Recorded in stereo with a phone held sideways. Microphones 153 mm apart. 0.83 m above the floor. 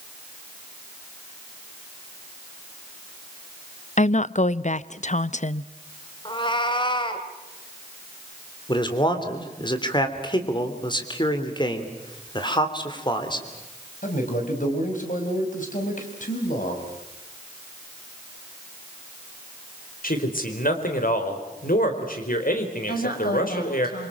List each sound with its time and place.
4.0 s a woman speaking: 50° left (ahead or behind), 0.6 m
6.2 s a cat meowing: 30° left (ahead or behind), 1.9 m
8.7 s a man speaking: 30° left (ahead or behind), 3 m
14.0 s a man speaking: 55° left (ahead or behind), 5 m
20.0 s a man speaking: 65° left (ahead or behind), 4 m
22.9 s a woman speaking: 75° left (ahead or behind), 6 m